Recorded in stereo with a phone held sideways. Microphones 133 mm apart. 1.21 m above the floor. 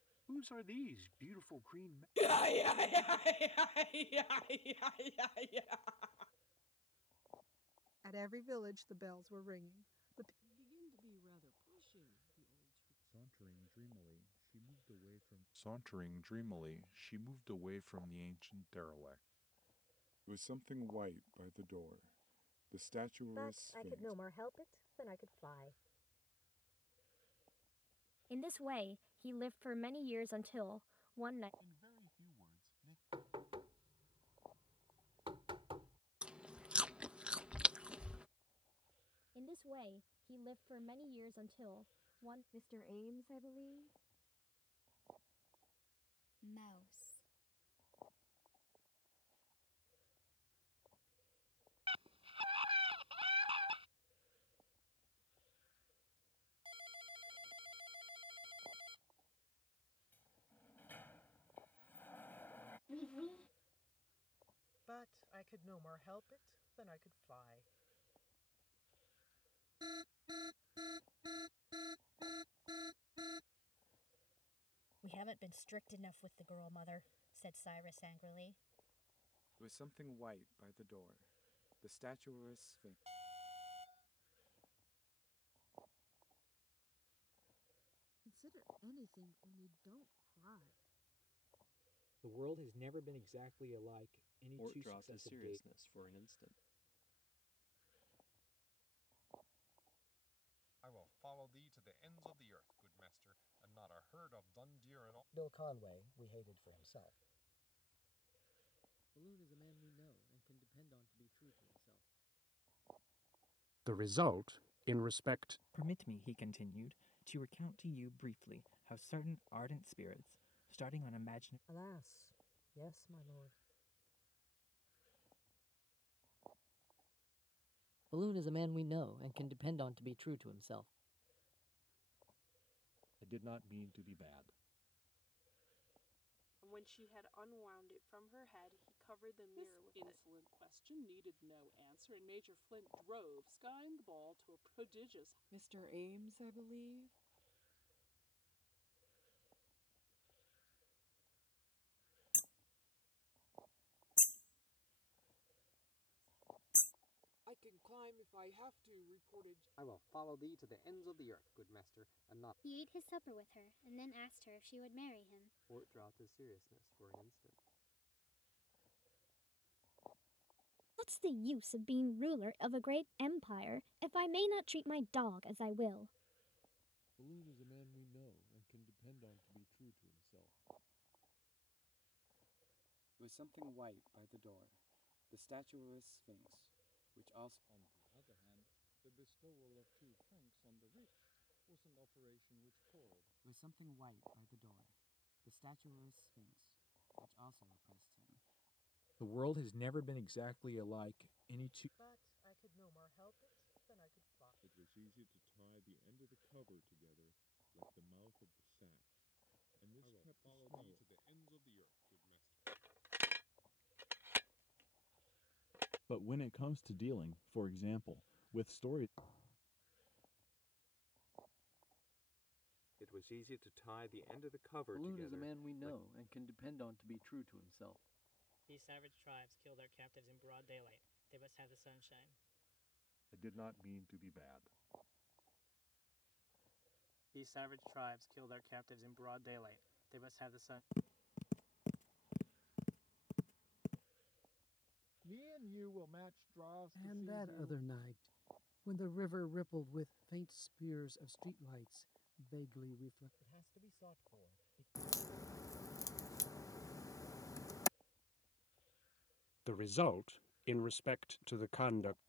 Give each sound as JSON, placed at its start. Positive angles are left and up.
{"t": 0.3, "sound": "a man speaking", "side_deg": 10}
{"t": 2.2, "sound": "laughter", "side_deg": 50}
{"t": 8.0, "sound": "a woman speaking", "side_deg": -25}
{"t": 10.4, "sound": "a woman speaking", "side_deg": -40}
{"t": 13.0, "sound": "a man speaking", "side_deg": -25}
{"t": 15.6, "sound": "a man speaking", "side_deg": 0}
{"t": 20.3, "sound": "a man speaking", "side_deg": -85}
{"t": 23.4, "sound": "a woman speaking", "side_deg": 20}
{"t": 28.3, "sound": "a woman speaking", "side_deg": -15}
{"t": 31.6, "sound": "a man speaking", "side_deg": -35}
{"t": 33.1, "sound": "knocking", "side_deg": -45}
{"t": 36.2, "sound": "chewing", "side_deg": -10}
{"t": 39.4, "sound": "a woman speaking", "side_deg": -35}
{"t": 42.5, "sound": "a woman speaking", "side_deg": 5}
{"t": 46.4, "sound": "a woman speaking", "side_deg": 80}
{"t": 51.9, "sound": "a scream", "side_deg": -45}
{"t": 56.6, "sound": "a ringtone", "side_deg": -40}
{"t": 60.1, "sound": "a sliding door", "side_deg": 15}
{"t": 62.9, "sound": "a child speaking", "side_deg": 10}
{"t": 64.9, "sound": "a woman speaking", "side_deg": 0}
{"t": 69.8, "sound": "an alarm", "side_deg": -35}
{"t": 75.0, "sound": "a woman speaking", "side_deg": 65}
{"t": 79.6, "sound": "a man speaking", "side_deg": -5}
{"t": 83.1, "sound": "an alarm", "side_deg": -50}
{"t": 88.2, "sound": "a woman speaking", "side_deg": -30}
{"t": 92.2, "sound": "a man speaking", "side_deg": -70}
{"t": 94.6, "sound": "a man speaking", "side_deg": 75}
{"t": 100.8, "sound": "a man speaking", "side_deg": 0}
{"t": 105.3, "sound": "a man speaking", "side_deg": 45}
{"t": 109.2, "sound": "a man speaking", "side_deg": 35}
{"t": 113.9, "sound": "a man speaking", "side_deg": -35}
{"t": 115.7, "sound": "a man speaking", "side_deg": 65}
{"t": 121.7, "sound": "a woman speaking", "side_deg": 25}
{"t": 128.1, "sound": "a man speaking", "side_deg": -45}
{"t": 133.2, "sound": "a man speaking", "side_deg": -45}
{"t": 136.6, "sound": "a woman speaking", "side_deg": 5}
{"t": 139.6, "sound": "a woman speaking", "side_deg": -45}
{"t": 145.5, "sound": "a woman speaking", "side_deg": -50}
{"t": 152.3, "sound": "hammering", "side_deg": 70}
{"t": 157.5, "sound": "a woman speaking", "side_deg": -50}
{"t": 159.8, "sound": "a man speaking", "side_deg": 30}
{"t": 162.6, "sound": "a woman speaking", "side_deg": 85}
{"t": 165.7, "sound": "a man speaking", "side_deg": 25}
{"t": 171.0, "sound": "a woman speaking", "side_deg": -50}
{"t": 177.2, "sound": "a man speaking", "side_deg": 45}
{"t": 183.2, "sound": "a man speaking", "side_deg": -50}
{"t": 187.7, "sound": "a man speaking", "side_deg": -35}
{"t": 193.4, "sound": "a man speaking", "side_deg": -40}
{"t": 199.2, "sound": "a man speaking", "side_deg": 40}
{"t": 202.0, "sound": "a woman speaking", "side_deg": 35}
{"t": 204.6, "sound": "a man speaking", "side_deg": -70}
{"t": 210.0, "sound": "a man speaking", "side_deg": 60}
{"t": 212.7, "sound": "a dropped coin", "side_deg": -15}
{"t": 216.1, "sound": "a man speaking", "side_deg": 50}
{"t": 219.2, "sound": "a thud", "side_deg": 45}
{"t": 223.0, "sound": "a man speaking", "side_deg": 15}
{"t": 224.9, "sound": "a man speaking", "side_deg": 10}
{"t": 228.7, "sound": "a man speaking", "side_deg": -80}
{"t": 233.3, "sound": "a man speaking", "side_deg": -10}
{"t": 237.3, "sound": "a man speaking", "side_deg": -30}
{"t": 240.9, "sound": "tapping", "side_deg": 70}
{"t": 245.2, "sound": "a woman speaking", "side_deg": -35}
{"t": 246.9, "sound": "a man speaking", "side_deg": 30}
{"t": 253.4, "sound": "a man speaking", "side_deg": 75}
{"t": 254.9, "sound": "a crack", "side_deg": 25}
{"t": 259.7, "sound": "a man speaking", "side_deg": 55}